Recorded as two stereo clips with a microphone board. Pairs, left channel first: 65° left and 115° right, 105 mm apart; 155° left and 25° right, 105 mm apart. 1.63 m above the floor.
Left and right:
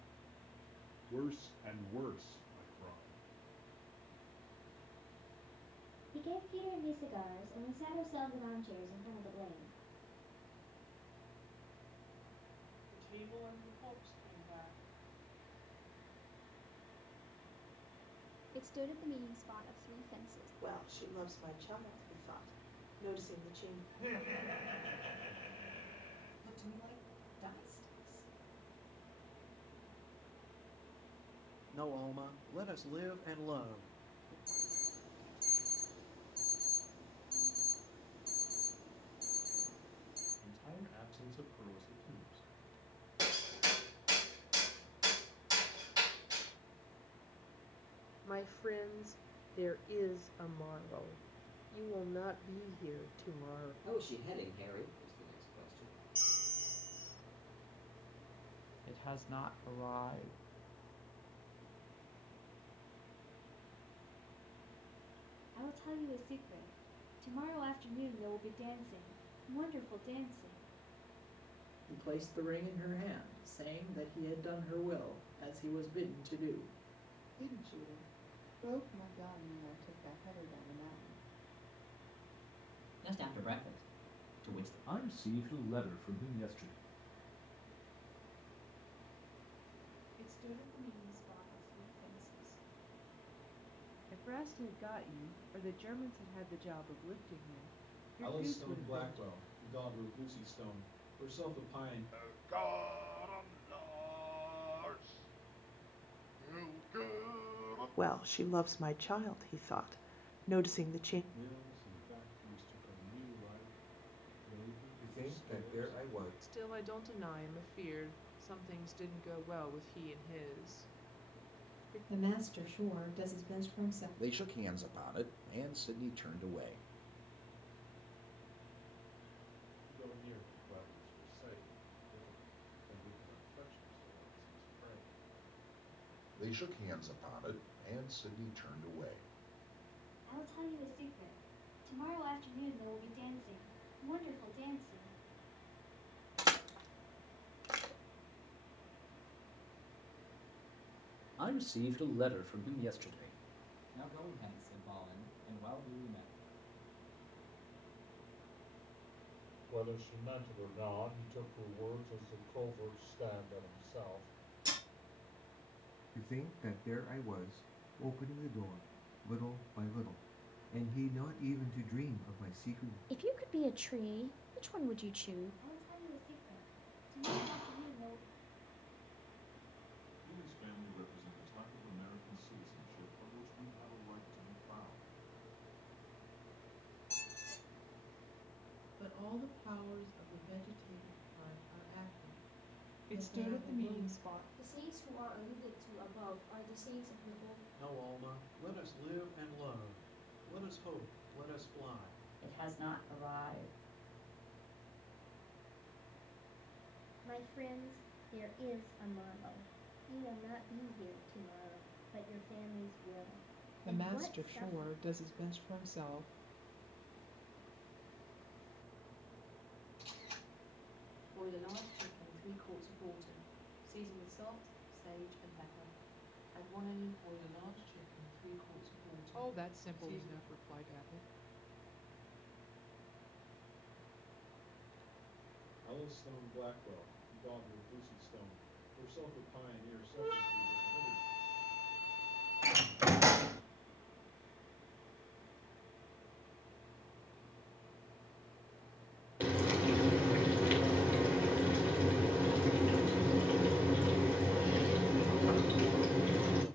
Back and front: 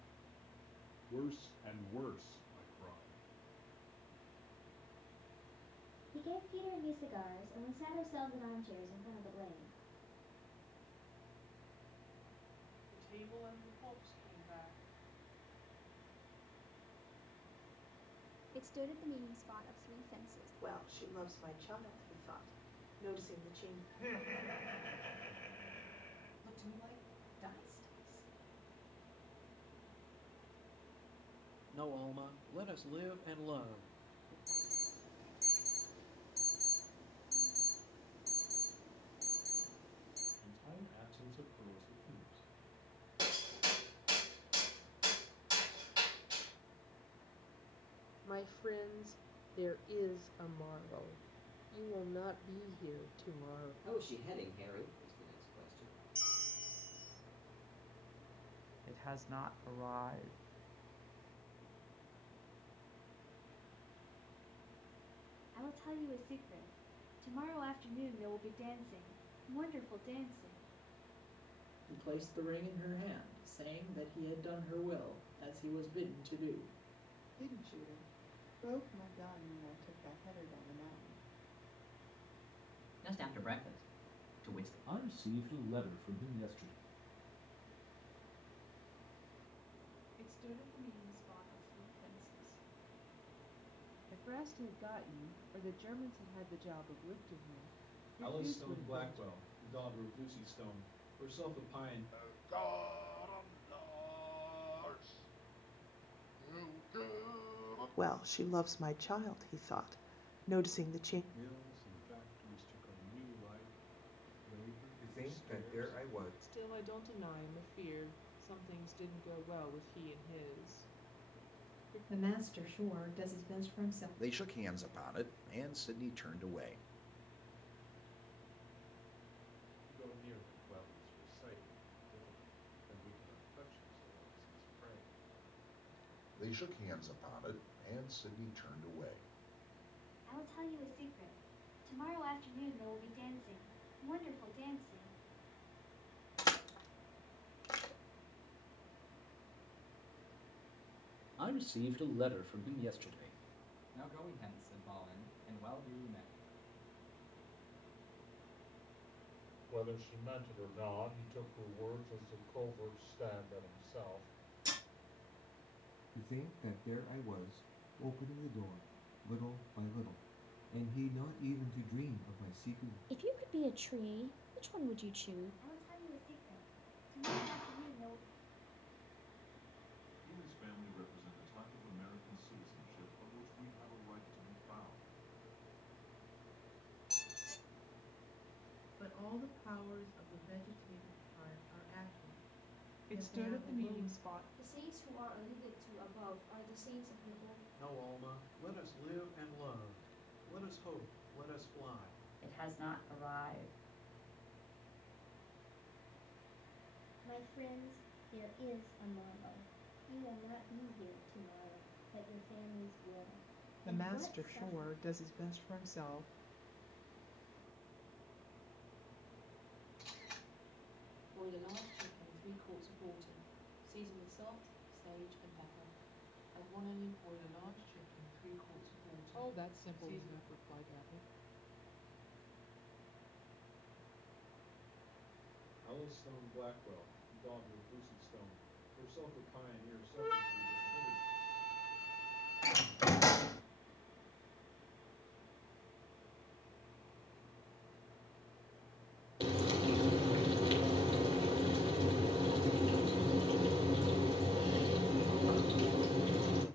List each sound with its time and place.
1.1 s a man speaking: 160° left, 0.9 m; by 3.1 s 115° right, 1.6 m
6.1 s a woman speaking: 80° right, 4 m
12.9 s a woman speaking: 95° right, 8 m
18.5 s a woman speaking: 70° right, 0.9 m
20.6 s a woman speaking: 100° right, 6.5 m
23.9 s laughter: 130° right, 3 m
26.4 s a woman speaking: 90° right, 7.5 m
31.7 s a man speaking: 55° right, 0.9 m
34.5 s an alarm: 80° right, 6 m
40.4 s a man speaking: 25° right, 3 m
43.2 s hammering: 65° right, 3 m
48.2 s a woman speaking: 125° left, 0.6 m
53.8 s a man speaking: 90° right, 4.5 m
56.1 s a bell: 90° right, 1.7 m
58.9 s a woman speaking: 35° left, 0.7 m
65.5 s a woman speaking: 95° right, 2.5 m
71.9 s a man speaking: 60° right, 4 m
77.4 s a woman speaking: 100° right, 7.5 m
83.0 s a man speaking: 125° right, 3 m
84.9 s a man speaking: straight ahead, 1.3 m
90.2 s a woman speaking: 100° right, 3 m
94.1 s a woman speaking: 40° right, 0.7 m
98.2 s a man speaking: 95° right, 4.5 m
102.1 s singing: 175° right, 1.1 m
108.0 s a woman speaking: 125° left, 0.6 m
111.3 s a man speaking: 115° right, 2.0 m
115.0 s a man speaking: 110° right, 3.5 m
116.4 s a woman speaking: 155° left, 0.9 m
122.1 s a woman speaking: 90° right, 3.5 m
124.2 s a man speaking: 110° right, 0.8 m
129.9 s a man speaking: 110° right, 5 m
136.4 s a man speaking: 155° right, 2.0 m
140.3 s a woman speaking: 120° right, 6.5 m
146.4 s crushing: 160° right, 1.0 m
151.4 s a man speaking: 60° right, 1.3 m
153.9 s a man speaking: 105° right, 3 m
159.7 s a man speaking: 110° right, 7.5 m
164.7 s breaking glass: 70° right, 4.5 m
166.2 s a man speaking: 135° left, 1.2 m
173.1 s a woman speaking: 30° right, 0.6 m
175.6 s a woman speaking: 125° right, 5 m
177.2 s a gunshot: 120° right, 3.5 m
180.2 s a man speaking: 100° right, 4.5 m
187.1 s a squeak: 55° left, 0.9 m
189.0 s a woman speaking: 130° right, 4 m
193.1 s a woman speaking: 100° right, 1.7 m
194.6 s a woman speaking: 70° right, 4 m
197.7 s a man speaking: 140° right, 2.5 m
202.4 s a woman speaking: 125° right, 4.5 m
207.2 s a woman speaking: 175° left, 1.2 m
213.8 s a woman speaking: 140° right, 1.0 m
220.0 s a camera shutter: 105° right, 7.5 m
221.3 s a woman speaking: 50° right, 3 m
227.2 s a woman speaking: 130° right, 4 m
229.3 s a woman speaking: 155° left, 0.9 m
235.8 s a man speaking: 90° right, 5.5 m
240.2 s a flute: 105° right, 3.5 m
242.6 s a door slam: 160° right, 0.7 m
249.4 s frying: 45° right, 2.5 m